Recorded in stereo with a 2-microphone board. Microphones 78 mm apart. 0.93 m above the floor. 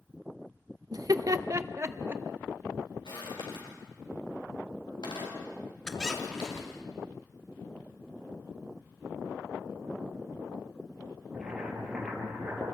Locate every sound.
0.9 s laughter: 55° right (ahead or behind), 0.8 m; by 2.2 s 30° right (ahead or behind), 1.0 m
3.0 s footsteps: 65° left (ahead or behind), 7.5 m; by 6.7 s 80° left, 6 m
5.8 s a squeak: 5° left (ahead or behind), 1.1 m
11.3 s boiling: 10° right (ahead or behind), 4 m